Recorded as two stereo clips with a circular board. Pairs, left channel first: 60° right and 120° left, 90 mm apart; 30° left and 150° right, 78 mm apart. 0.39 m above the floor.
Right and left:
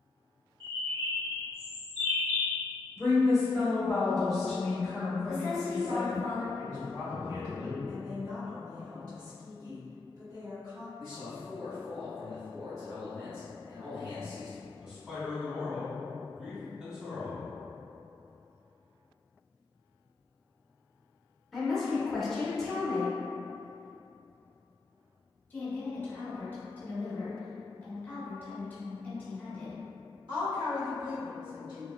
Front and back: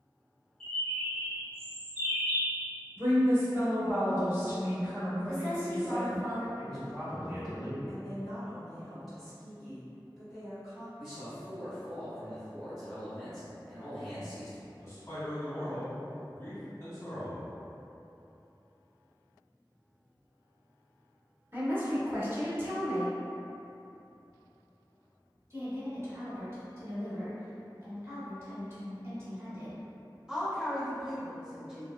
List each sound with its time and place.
0.6 s a bird: 110° left, 1.4 m
3.0 s a woman speaking: 150° right, 1.3 m
5.2 s a woman speaking: 95° left, 1.9 m
6.6 s a man speaking: 110° left, 1.5 m
7.9 s a woman speaking: 120° left, 1.7 m
11.0 s a man speaking: 120° left, 1.0 m
14.8 s a man speaking: 40° left, 1.0 m
21.5 s a woman speaking: 145° right, 0.8 m
25.5 s a woman speaking: 120° right, 1.1 m
30.3 s a woman speaking: 130° left, 1.3 m